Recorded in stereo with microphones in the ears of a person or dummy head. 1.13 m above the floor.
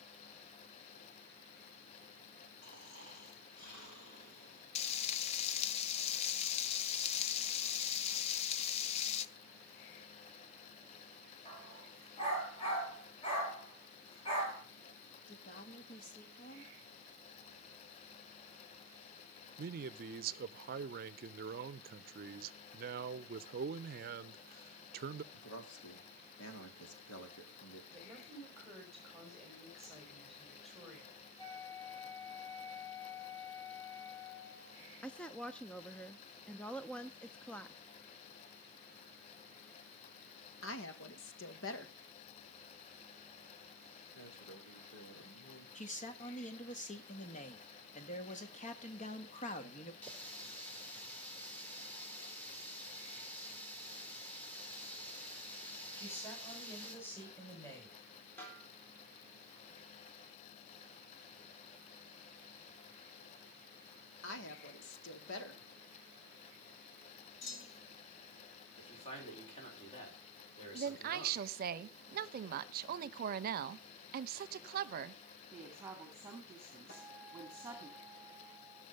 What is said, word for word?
Many of these of high rank in their own countries, now, with hoe in hand, turned... Brodsky, anarchist delegate from the... Nothing occurred to cause any excitement in Victoria. I sat watching over her, and all at once it's collapsed. I have what is still better. She sat on the end of a seat in the nave, and there was a captain-gowned crowd of uniforms. She sat on the end of the seat in the nave. I have what is still better. If you find that you cannot do that, there is then I wrong. Shall say, nothing much, only Coronel. I'm such a clever. He had traveled some distance when suddenly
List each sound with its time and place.
2.6 s snoring: 45° left (ahead or behind), 4.5 m
4.8 s frying: 40° left (ahead or behind), 0.7 m
11.4 s a dog barking: 25° left (ahead or behind), 6 m
15.3 s a woman speaking: 40° left (ahead or behind), 2.5 m
19.6 s a man speaking: 40° right (ahead or behind), 0.7 m
25.3 s a man speaking: 75° left (ahead or behind), 3 m
27.9 s a woman speaking: centre (ahead or behind), 3.5 m
31.4 s a flute: 20° left (ahead or behind), 8.5 m
35.0 s a woman speaking: 10° left (ahead or behind), 0.5 m
40.6 s a woman speaking: 65° left (ahead or behind), 1.5 m
44.1 s a man speaking: 65° left (ahead or behind), 4 m
45.8 s a man speaking: 35° left (ahead or behind), 1.6 m
50.0 s a running tap: 15° left (ahead or behind), 2 m
56.0 s a man speaking: 10° left (ahead or behind), 7 m
58.4 s a snare drum: 5° left (ahead or behind), 4 m
64.2 s a woman speaking: 75° left (ahead or behind), 2 m
67.4 s a clunk: 75° left (ahead or behind), 5.5 m
68.8 s a man speaking: 25° left (ahead or behind), 4.5 m
70.7 s a woman speaking: 45° right (ahead or behind), 0.8 m
75.5 s a woman speaking: 15° right (ahead or behind), 2.5 m
76.9 s a guitar: 55° left (ahead or behind), 5 m